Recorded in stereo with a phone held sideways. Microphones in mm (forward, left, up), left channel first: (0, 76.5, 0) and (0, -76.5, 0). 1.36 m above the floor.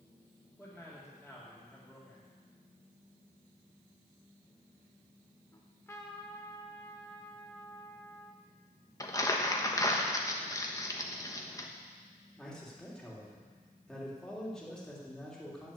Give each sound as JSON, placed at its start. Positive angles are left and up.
{"t": 0.6, "sound": "a man speaking", "side_deg": 0, "distance_m": 2.5}
{"t": 5.5, "sound": "a trumpet", "side_deg": 15, "distance_m": 1.4}
{"t": 9.0, "sound": "crumpling", "side_deg": 20, "distance_m": 1.1}
{"t": 12.4, "sound": "a man speaking", "side_deg": 5, "distance_m": 2.5}